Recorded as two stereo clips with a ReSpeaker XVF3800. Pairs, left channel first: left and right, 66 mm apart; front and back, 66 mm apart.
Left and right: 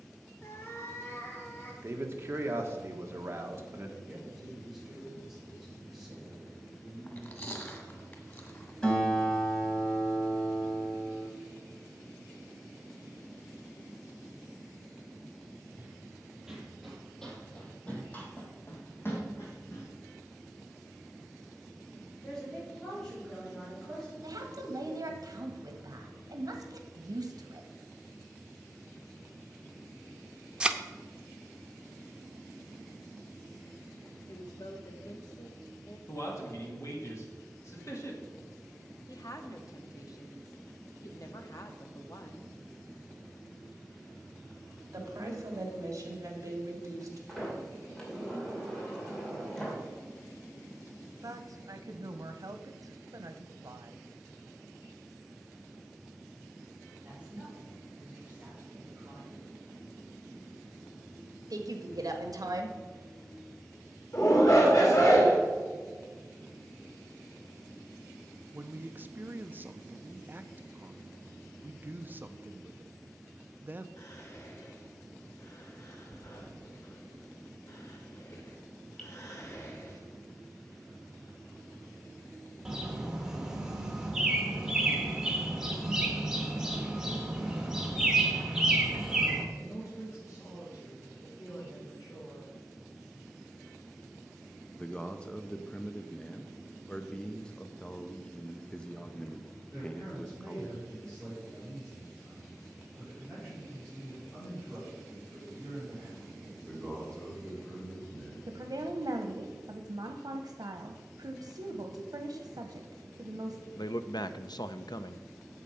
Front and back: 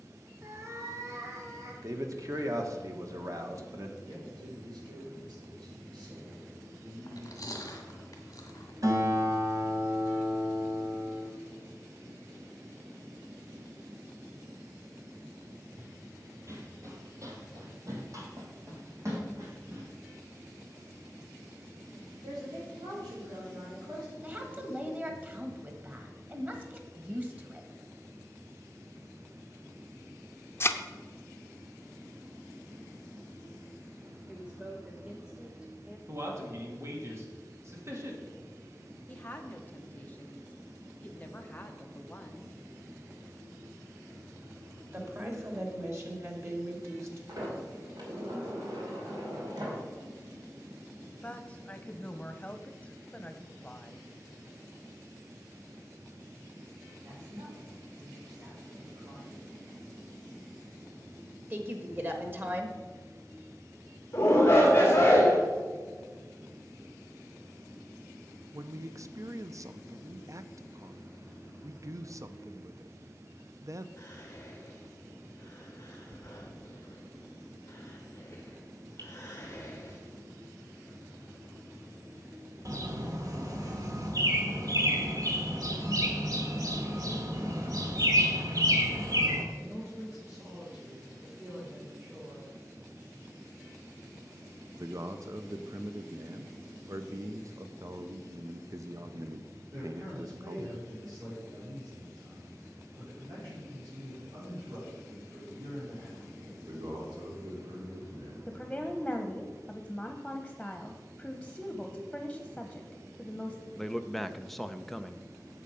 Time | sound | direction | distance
0.4 | a cat meowing | 135° left | 1.4 m
1.8 | a man speaking | 140° right | 1.3 m
4.0 | a man speaking | 175° right | 4.5 m
7.1 | chewing | 30° left | 1.7 m
8.8 | a guitar | 160° left | 1.8 m
15.8 | running footsteps | 145° right | 1.7 m
22.2 | a woman speaking | 175° left | 5 m
24.2 | a woman speaking | 115° right | 1.7 m
30.6 | a thud | 20° right | 0.6 m
34.3 | a woman speaking | 105° left | 1.0 m
36.1 | a man speaking | 135° left | 2.5 m
39.1 | a woman speaking | 65° left | 1.2 m
44.9 | a woman speaking | 130° right | 2.5 m
47.3 | a sliding door | 170° left | 2.5 m
51.2 | a woman speaking | 70° right | 0.8 m
57.0 | a man speaking | 160° right | 5 m
61.5 | a woman speaking | 120° right | 1.4 m
64.1 | a shout | 60° left | 2.5 m
68.5 | a man speaking | 145° right | 0.6 m
74.0 | whispering | 50° left | 1.7 m
79.0 | dripping | 170° left | 2 m
82.7 | a bird | 170° right | 1.3 m
89.5 | a woman speaking | 130° left | 4.5 m
94.7 | a man speaking | 160° left | 0.6 m
99.7 | a man speaking | 170° left | 4.5 m
106.6 | a man speaking | 170° left | 3 m
108.5 | a woman speaking | 80° right | 0.9 m
113.8 | a man speaking | 85° left | 0.5 m